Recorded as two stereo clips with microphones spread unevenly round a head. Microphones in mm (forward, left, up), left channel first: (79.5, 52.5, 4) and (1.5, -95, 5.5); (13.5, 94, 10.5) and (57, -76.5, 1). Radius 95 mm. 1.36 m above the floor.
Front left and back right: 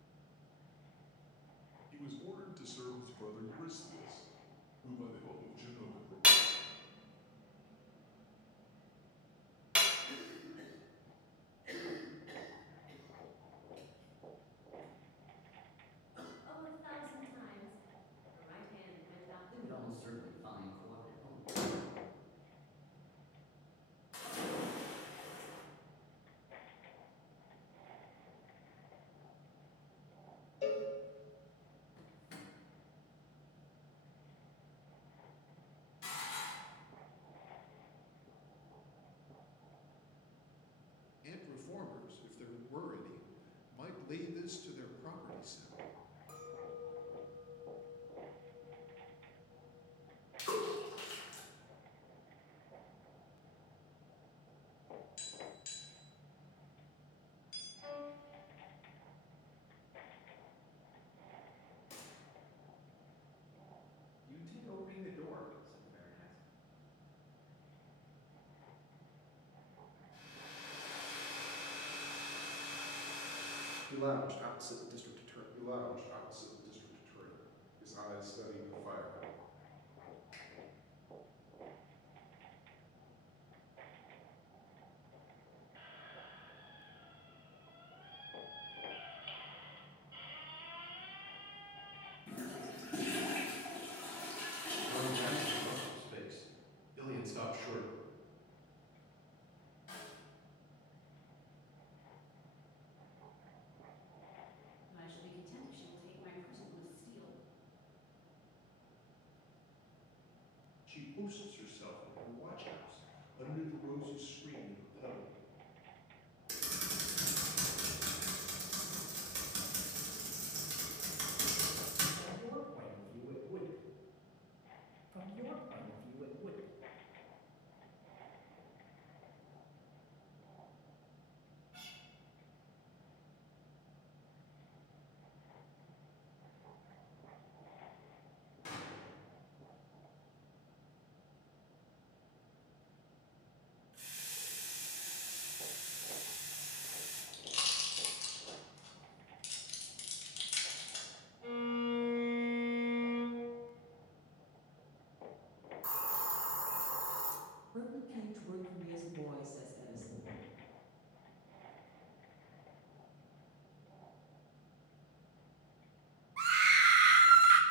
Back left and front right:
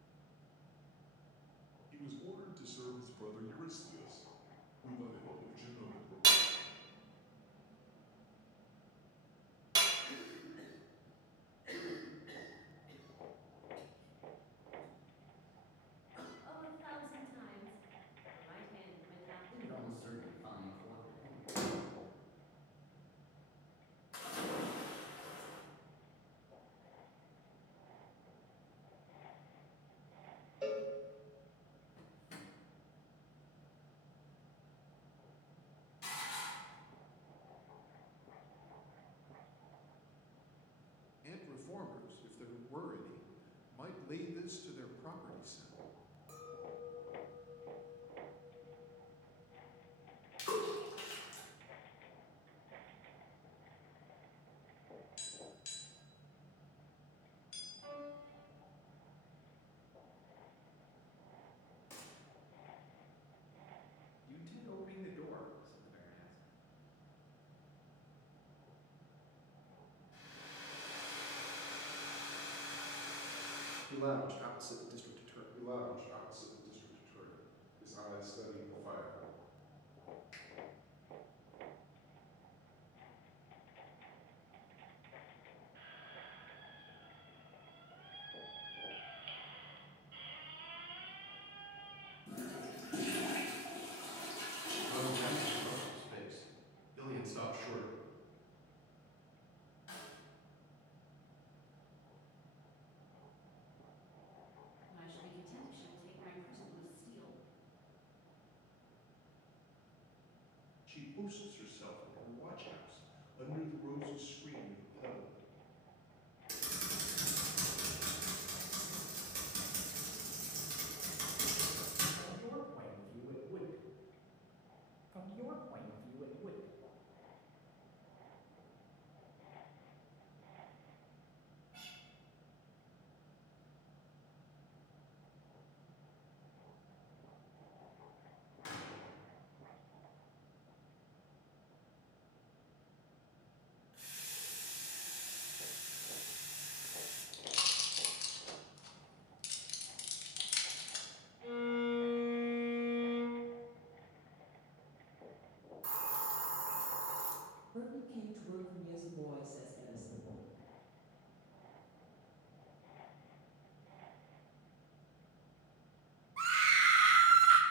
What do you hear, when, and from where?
1.9 s a man speaking: 40° right, 1.1 m; by 6.1 s 110° left, 1.4 m
6.2 s hammering: 50° right, 0.5 m
10.0 s a cough: 175° right, 1.0 m
16.4 s a woman speaking: 20° left, 1.2 m
19.5 s a man speaking: 170° right, 1.0 m
21.5 s a door slam: 35° left, 0.8 m
24.1 s a splash: 70° left, 1.7 m
30.6 s a cowbell: 10° left, 0.7 m
32.0 s a drawer: 65° left, 0.8 m
36.0 s dishes clattering: 75° left, 1.5 m
41.2 s a man speaking: 30° left, 0.6 m
46.3 s a clink: 105° right, 0.7 m
50.4 s a splash: 90° left, 1.1 m
55.2 s tapping: 110° left, 0.9 m
57.8 s a piano: 60° right, 1.1 m
61.9 s a gunshot: 40° left, 1.0 m
64.3 s a man speaking: 135° left, 0.6 m
70.1 s a hair dryer: 95° left, 1.8 m
73.9 s a man speaking: 105° right, 0.7 m
75.5 s a man speaking: 155° right, 0.9 m
80.3 s a finger snap: 85° left, 2.0 m
85.8 s a squeak: 50° right, 0.8 m
92.3 s a toilet flushing: 130° left, 0.9 m
94.9 s a man speaking: 85° right, 1.4 m
99.9 s a snare drum: 110° left, 1.3 m
104.9 s a woman speaking: 60° left, 1.1 m
110.9 s a man speaking: 75° left, 1.9 m
116.5 s typing on a keyboard: 120° right, 1.0 m
122.2 s a man speaking: 80° right, 1.4 m
125.1 s a man speaking: 140° right, 0.6 m
131.7 s a guitar: 130° right, 1.8 m
138.7 s a gunshot: 110° left, 0.7 m
143.9 s a running tap: 160° right, 0.9 m
147.3 s a pop: 105° left, 0.5 m
151.4 s a violin: 130° right, 1.5 m
155.8 s a hiss: 45° right, 1.0 m
157.7 s a woman speaking: 125° right, 0.5 m
159.9 s knocking: 65° left, 2.0 m
166.4 s a scream: 105° right, 0.6 m